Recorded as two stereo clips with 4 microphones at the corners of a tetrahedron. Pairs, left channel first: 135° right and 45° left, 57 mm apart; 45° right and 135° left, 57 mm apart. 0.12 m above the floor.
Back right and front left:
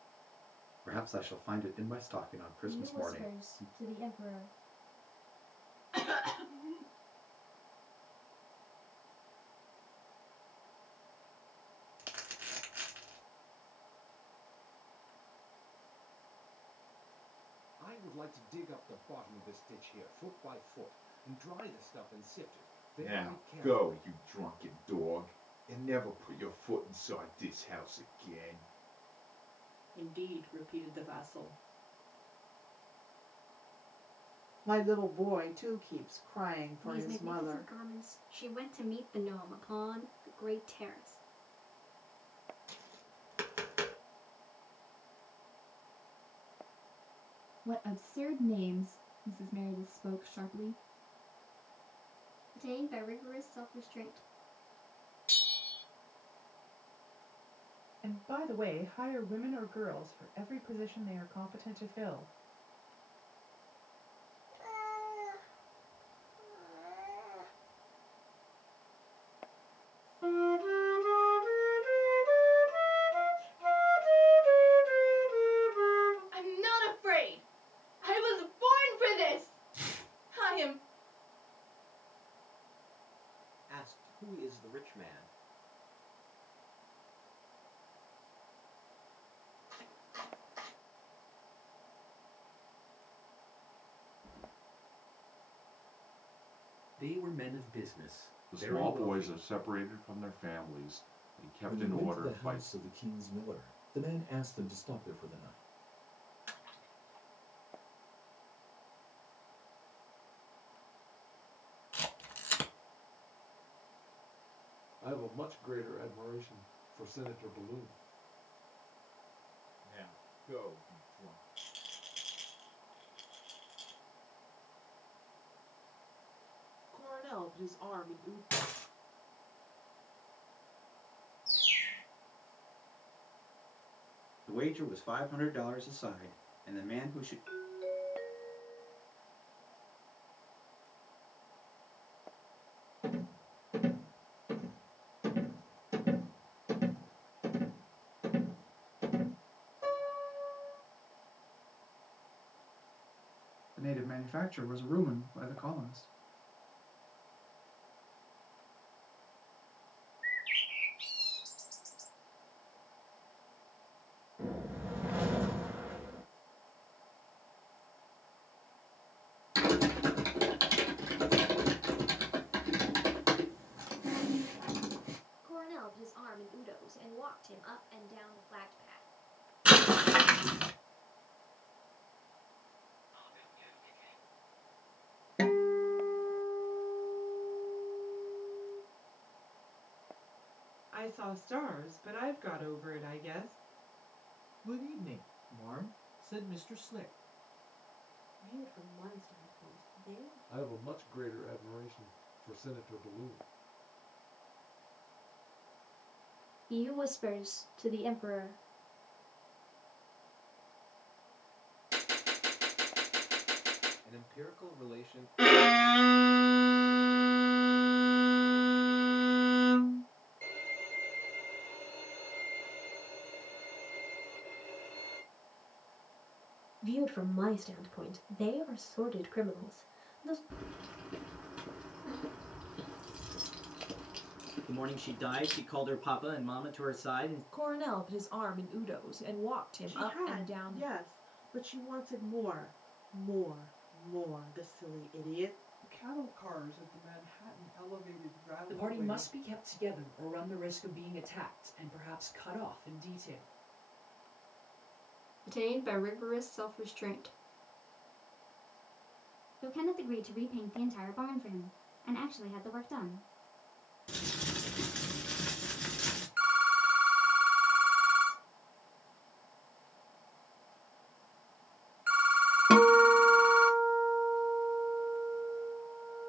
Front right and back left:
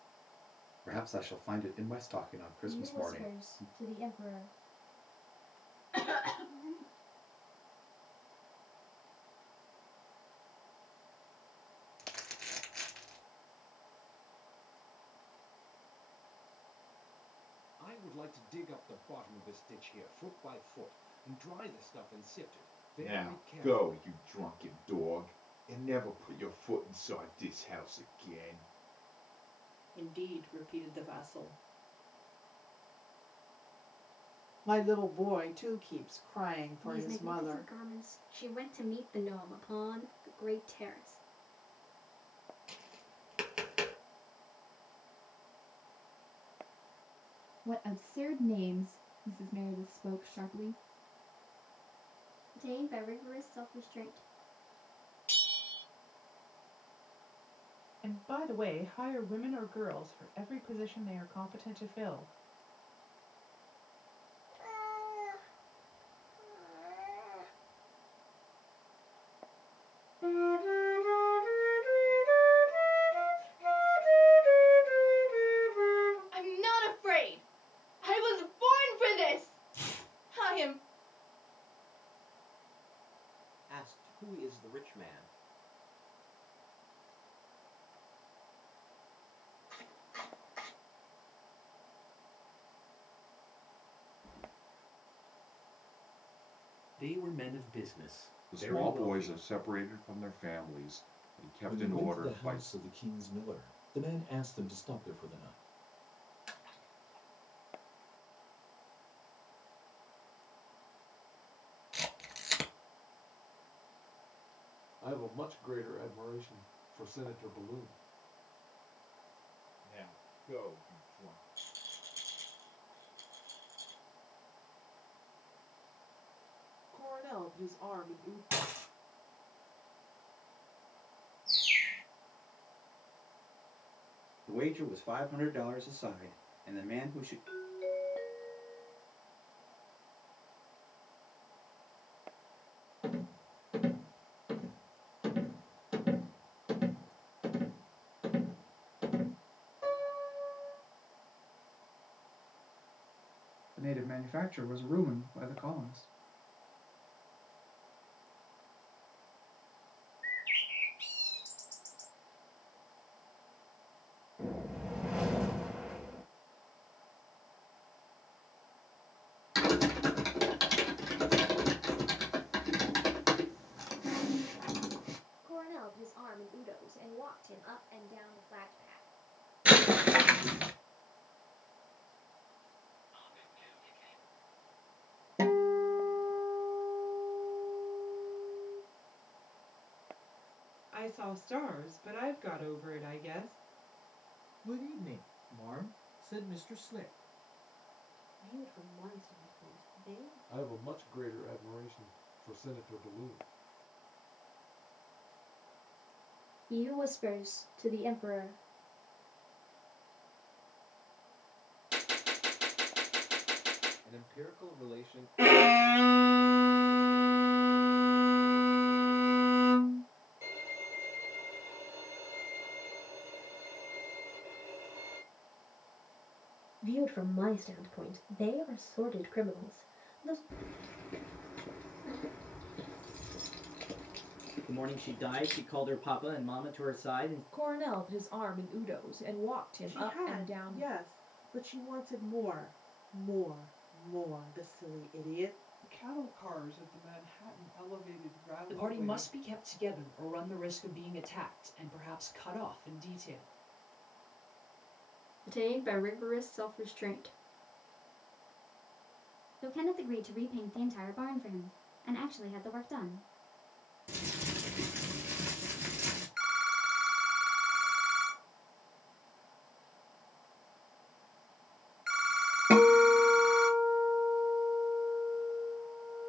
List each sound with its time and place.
0.8 s a man speaking: 50° left, 1.6 m
2.7 s a woman speaking: 20° left, 2 m
5.9 s a cough: 15° right, 1.6 m
12.0 s crumpling: 30° left, 1.4 m
17.8 s a man speaking: 25° left, 2.5 m
23.0 s a man speaking: 75° left, 1.9 m
29.9 s a woman speaking: 50° left, 2.5 m
34.6 s a woman speaking: 45° left, 2 m
36.8 s a woman speaking: 5° right, 1.3 m
42.7 s tapping: 65° left, 0.8 m
47.6 s a woman speaking: 90° left, 2.5 m
52.5 s a woman speaking: 135° left, 1.5 m
55.3 s a bell: 90° right, 0.6 m
58.0 s a woman speaking: 55° left, 2.5 m
64.5 s a cat meowing: 65° left, 2 m
70.2 s a flute: 5° right, 1.8 m
76.3 s a shout: 35° left, 2.5 m
79.7 s tearing paper: 5° right, 1.3 m
83.7 s a man speaking: 80° left, 2 m
89.7 s chopping: 30° left, 1.8 m
94.2 s keys jangling: 50° left, 1.5 m
97.0 s a man speaking: 35° left, 1.6 m
98.5 s a man speaking: 25° left, 1.2 m
101.7 s a man speaking: 35° left, 2 m
106.5 s a splash: 65° left, 1.6 m
111.9 s a camera shutter: 135° right, 0.7 m
115.0 s a man speaking: 75° left, 2.5 m
119.8 s a man speaking: 20° left, 1.5 m
121.6 s a rattle: 125° left, 0.6 m
126.9 s a woman speaking: 115° left, 1.4 m
128.5 s dishes clattering: 175° left, 1.8 m
131.5 s a bird: 130° right, 0.5 m
134.5 s a man speaking: straight behind, 1.3 m
137.5 s a doorbell: 75° right, 1.6 m
143.0 s a rattle: 60° left, 1.8 m
149.8 s a piano: 70° left, 2 m
153.8 s a man speaking: 160° left, 1.4 m
160.2 s a bird: 70° right, 1.3 m
164.4 s a whoosh: 70° left, 1.1 m
169.6 s typing on a keyboard: 50° left, 1.3 m
175.4 s a woman speaking: 145° left, 1.7 m
179.7 s an explosion: 95° left, 0.6 m
183.1 s whispering: 35° left, 2.5 m
185.4 s a guitar: 155° left, 0.5 m
190.9 s a woman speaking: 75° left, 2 m
194.6 s a man speaking: 80° left, 1.2 m
198.4 s a woman speaking: 75° left, 2.0 m
200.5 s a man speaking: 85° right, 1.4 m
206.7 s a woman speaking: 110° left, 1.4 m
211.9 s a gunshot: 65° left, 2 m
214.1 s a man speaking: 110° left, 1.7 m
215.4 s a violin: 150° left, 0.7 m
220.4 s a violin: 175° left, 1.5 m
226.8 s a woman speaking: 55° right, 1.2 m
230.5 s keys jangling: 10° right, 0.9 m
234.7 s a man speaking: 40° right, 1.6 m
237.5 s a woman speaking: 120° left, 1.2 m
239.9 s a woman speaking: 100° left, 1.4 m
245.8 s a woman speaking: 60° left, 2.5 m
248.7 s a woman speaking: 40° left, 2.5 m
255.5 s a woman speaking: 45° right, 1.1 m
259.6 s a woman speaking: 115° right, 1.4 m
264.1 s crumpling: 165° left, 1.2 m
266.4 s a phone ringing: 65° left, 0.8 m
272.7 s a guitar: 120° left, 0.7 m